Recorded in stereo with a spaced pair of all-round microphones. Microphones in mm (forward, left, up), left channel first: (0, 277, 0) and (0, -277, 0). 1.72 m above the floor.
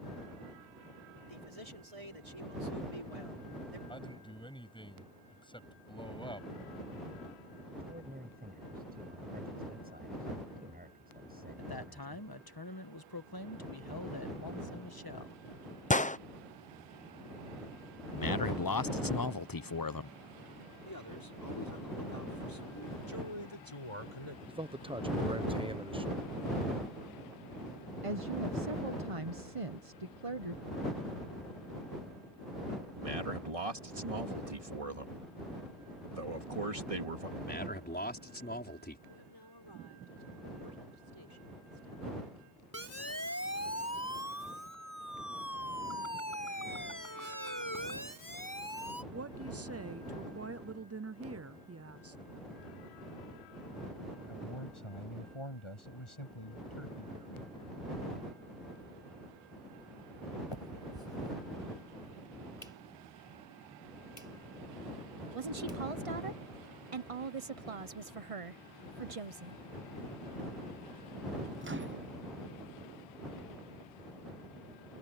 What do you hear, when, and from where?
1.3 s a man speaking: 85° right
3.9 s a man speaking: 10° left (ahead or behind)
7.8 s a man speaking: 15° right (ahead or behind)
11.6 s a man speaking: 40° left (ahead or behind)
15.9 s a gunshot: 15° left (ahead or behind)
18.1 s a man speaking: 40° left (ahead or behind)
20.9 s a man speaking: 40° left (ahead or behind)
23.1 s a man speaking: 65° left (ahead or behind)
24.5 s a man speaking: 10° right (ahead or behind)
28.0 s a woman speaking: 70° right (ahead or behind)
33.0 s a man speaking: 90° right
37.4 s a man speaking: 15° left (ahead or behind)
39.1 s a woman speaking: 45° left (ahead or behind)
42.7 s a siren: 25° left (ahead or behind); by 49.0 s 35° left (ahead or behind)
49.1 s a woman speaking: 30° right (ahead or behind)
54.3 s a man speaking: 60° left (ahead or behind)
60.5 s a finger snap: 50° left (ahead or behind)
65.3 s a woman speaking: 75° right (ahead or behind)
71.6 s a microwave: 25° right (ahead or behind)